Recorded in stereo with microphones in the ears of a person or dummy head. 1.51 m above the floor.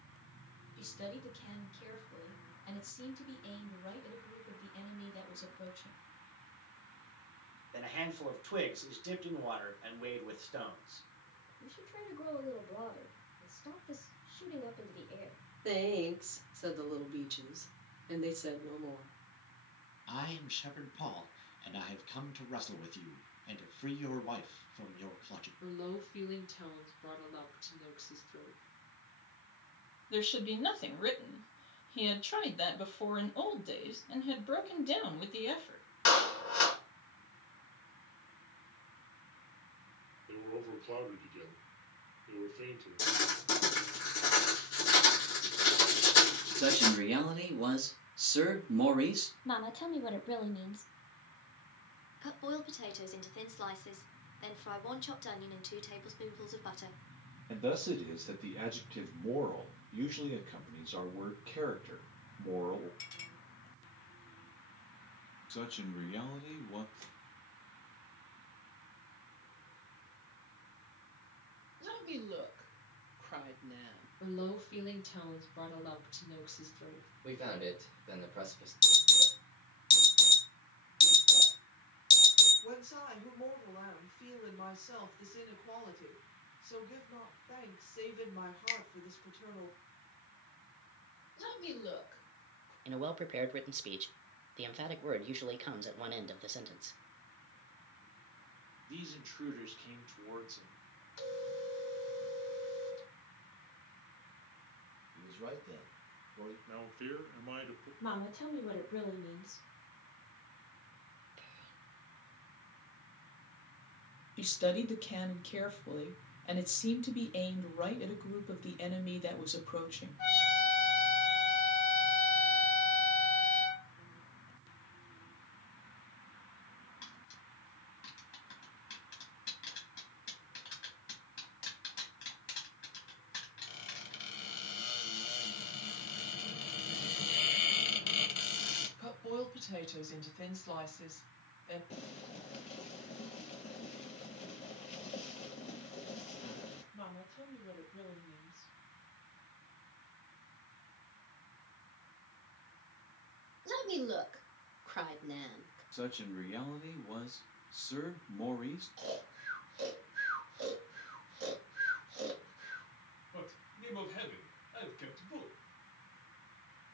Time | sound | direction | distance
0.8 | a woman speaking | 50° left (ahead or behind) | 3 m
7.7 | a man speaking | 75° right (ahead or behind) | 1.5 m
11.6 | a woman speaking | 45° left (ahead or behind) | 1.1 m
15.6 | a woman speaking | 80° right | 1.5 m
20.1 | a man speaking | 35° left (ahead or behind) | 0.6 m
25.6 | a woman speaking | 75° left (ahead or behind) | 2.0 m
30.1 | a woman speaking | 40° left (ahead or behind) | 0.6 m
36.0 | a clap | 70° left (ahead or behind) | 1.5 m
40.3 | a man speaking | 85° right | 2.0 m
43.0 | writing | 75° left (ahead or behind) | 2 m
46.6 | a man speaking | 70° right (ahead or behind) | 1.0 m
49.5 | a woman speaking | 25° left (ahead or behind) | 0.6 m
52.2 | a woman speaking | 65° left (ahead or behind) | 0.6 m
57.5 | a man speaking | 35° right (ahead or behind) | 0.7 m
63.0 | a clink | 65° left (ahead or behind) | 2.5 m
65.5 | a man speaking | 30° left (ahead or behind) | 0.5 m
66.9 | tearing paper | 75° right (ahead or behind) | 1.0 m
71.8 | a woman speaking | 50° right (ahead or behind) | 0.7 m
74.2 | a woman speaking | 50° left (ahead or behind) | 2.5 m
77.2 | a man speaking | 45° right (ahead or behind) | 1.0 m
78.8 | an alarm | 25° left (ahead or behind) | 1.0 m
82.6 | a woman speaking | 50° left (ahead or behind) | 2 m
88.7 | a finger snap | 65° left (ahead or behind) | 0.6 m
91.4 | a woman speaking | 60° left (ahead or behind) | 1.7 m
92.8 | a man speaking | 40° right (ahead or behind) | 0.6 m
98.9 | a man speaking | 70° right (ahead or behind) | 1.3 m
101.2 | a phone ringing | 70° left (ahead or behind) | 2.5 m
105.1 | a man speaking | 55° right (ahead or behind) | 1.3 m
106.7 | a man speaking | 75° right (ahead or behind) | 0.7 m
108.0 | a woman speaking | 80° left | 0.8 m
111.4 | whispering | 40° right (ahead or behind) | 0.6 m
114.4 | a woman speaking | 40° left (ahead or behind) | 0.8 m
120.2 | a trumpet | 45° left (ahead or behind) | 1.0 m
127.0 | tapping | 60° left (ahead or behind) | 1.6 m
133.7 | a squeak | 55° left (ahead or behind) | 0.8 m
139.0 | a woman speaking | 45° left (ahead or behind) | 2 m
141.9 | boiling | 35° left (ahead or behind) | 0.6 m
146.9 | a woman speaking | 35° left (ahead or behind) | 1.6 m
153.7 | a woman speaking | 60° right (ahead or behind) | 0.8 m
155.9 | a man speaking | 15° left (ahead or behind) | 0.7 m
159.0 | snoring | 75° right (ahead or behind) | 1.0 m
163.3 | a man speaking | 50° left (ahead or behind) | 2.5 m